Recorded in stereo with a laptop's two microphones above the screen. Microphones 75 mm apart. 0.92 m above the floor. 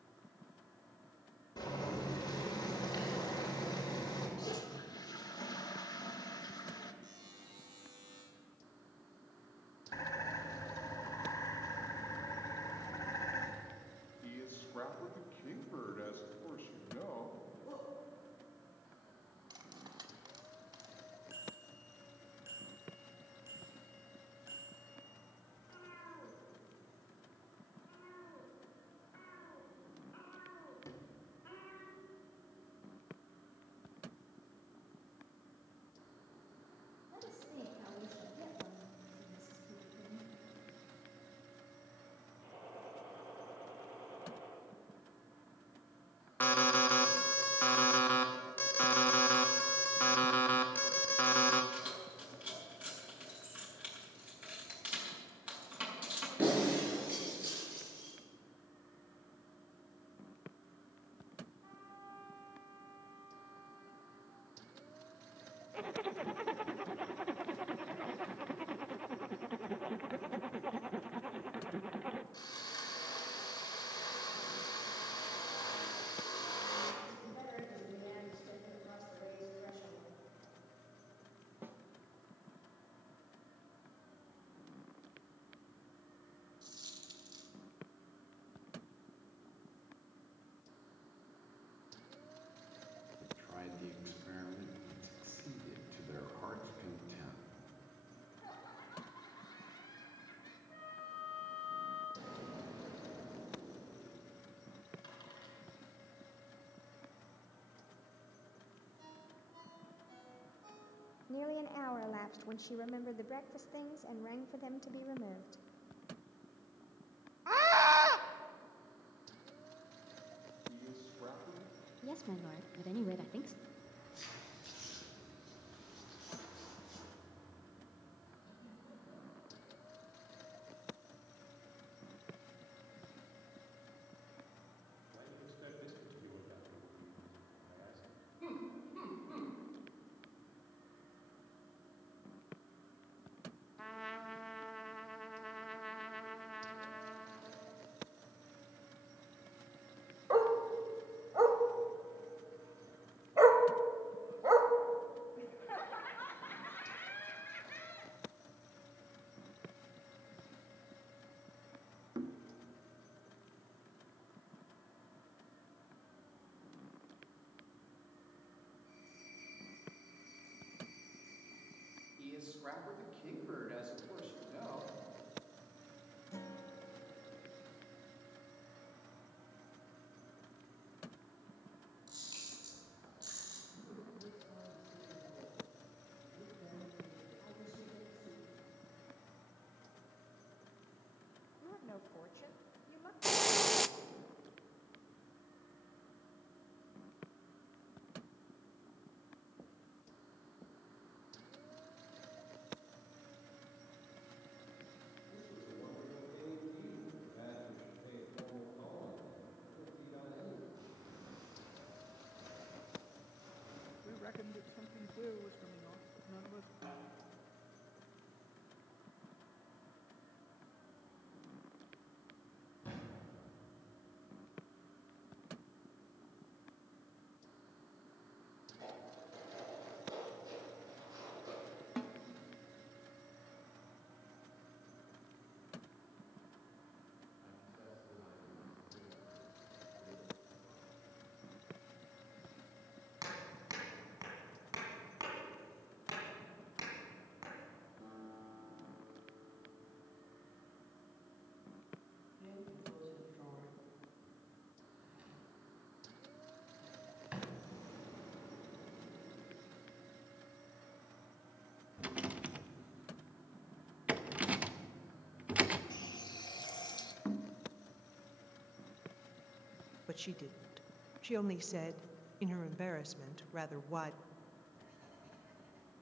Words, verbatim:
He is Scrapper the Kingbird, as of course you know. The experiment succeeded to their heart's content. Nearly an hour elapsed when she remembered the breakfast things and rang for them to be removed. Yes, my lord. At any rate, I think so. Why do you expect Mister to deal with that little people? I asked. Hmm, hmm, hmm. He is Scrapper the Kingbird, as of course you know. You have no fortune. You must. This was a wonderful day indeed. Perhaps we should pay a formal call on him. What has he done anyway? We reckoned that something queer was coming off, but none of us could. Close that drawer. But she didn't. She only said, in her embarrassment, rather, what?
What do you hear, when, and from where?
1.6 s boiling: 70° left (ahead or behind), 3.5 m
4.4 s a toilet flushing: 60° left (ahead or behind), 1.2 m
7.0 s a buzzer: 80° right, 3.5 m
9.9 s a bird: 50° left (ahead or behind), 1.7 m
14.2 s a man speaking: 30° left (ahead or behind), 1.5 m
17.6 s a shout: 45° left (ahead or behind), 2.5 m
19.5 s cutlery clinking: 75° right (ahead or behind), 1.4 m
21.3 s a bicycle bell: 35° right (ahead or behind), 4 m
25.6 s a cat meowing: 35° left (ahead or behind), 2.5 m
30.9 s a sliding door: 45° left (ahead or behind), 1.5 m
37.1 s a woman speaking: 40° right (ahead or behind), 1.5 m
42.4 s a gunshot: 25° right (ahead or behind), 7 m
46.4 s an alarm: 25° left (ahead or behind), 1.6 m
51.7 s keys jangling: 20° right (ahead or behind), 6 m
56.4 s breaking glass: 20° right (ahead or behind), 7 m
61.6 s a trumpet: 55° right (ahead or behind), 4 m
65.7 s a zipper: 15° right (ahead or behind), 0.5 m
72.3 s sawing: 70° left (ahead or behind), 1.9 m
77.0 s a woman speaking: 65° left (ahead or behind), 6 m
81.6 s a snare drum: 25° right (ahead or behind), 0.7 m
86.6 s a dropped coin: 75° right (ahead or behind), 1.4 m
93.2 s a man speaking: 30° right (ahead or behind), 2.5 m
98.1 s laughter: 65° left (ahead or behind), 1.6 m
100.7 s a flute: 35° left (ahead or behind), 6 m
102.2 s an explosion: 65° right (ahead or behind), 6 m
105.0 s a dropped coin: 80° left, 3.5 m
109.0 s a ringtone: 80° right, 6.5 m
111.3 s a woman speaking: 50° left (ahead or behind), 0.5 m
117.5 s a scream: 50° right (ahead or behind), 0.6 m
120.7 s a man speaking: 70° right (ahead or behind), 1.3 m
122.0 s a woman speaking: 15° left (ahead or behind), 0.5 m
123.6 s keys jangling: 5° right (ahead or behind), 8.5 m
128.4 s a giggle: 75° left (ahead or behind), 7 m
135.1 s a man speaking: 70° right (ahead or behind), 2.5 m
138.4 s laughter: 5° right (ahead or behind), 4 m
143.8 s a trumpet: 5° left (ahead or behind), 0.6 m
150.3 s a dog barking: 50° right (ahead or behind), 1.1 m
155.4 s laughter: 30° left (ahead or behind), 0.5 m
162.2 s knocking: 70° right (ahead or behind), 0.8 m
168.8 s a bell: 50° right (ahead or behind), 6 m
172.2 s a man speaking: 15° right (ahead or behind), 2.5 m
176.3 s a guitar: 40° left (ahead or behind), 0.8 m
182.1 s a camera shutter: 75° right (ahead or behind), 4.5 m
183.7 s a man speaking: 50° right (ahead or behind), 7 m
187.4 s a woman speaking: 55° left (ahead or behind), 1.9 m
191.6 s a woman speaking: 40° left (ahead or behind), 0.9 m
193.2 s a hiss: 5° left (ahead or behind), 0.6 m
199.6 s footsteps: 25° right (ahead or behind), 1.0 m; by 206.3 s 40° left (ahead or behind), 8 m
205.3 s a man speaking: 60° left (ahead or behind), 4 m
210.8 s crumpling: 65° right (ahead or behind), 6 m
214.0 s a man speaking: 30° left (ahead or behind), 0.7 m
216.8 s a snare drum: 75° right (ahead or behind), 3 m
222.8 s a thud: 25° left (ahead or behind), 5.5 m
228.7 s dishes clattering: 55° right (ahead or behind), 8 m
232.0 s a snare drum: centre (ahead or behind), 1.4 m
237.4 s a man speaking: 10° right (ahead or behind), 3.5 m
243.2 s hammering: 55° right (ahead or behind), 3.5 m
248.0 s a guitar: 70° right (ahead or behind), 7 m
252.4 s a drawer: 15° right (ahead or behind), 1.8 m
257.6 s an explosion: 50° left (ahead or behind), 4.5 m
262.0 s a rattle: 20° right (ahead or behind), 0.7 m
265.9 s a running tap: 75° left (ahead or behind), 0.6 m
267.2 s knocking: 20° left (ahead or behind), 0.7 m
270.1 s a woman speaking: centre (ahead or behind), 0.6 m
274.2 s writing: 30° right (ahead or behind), 5 m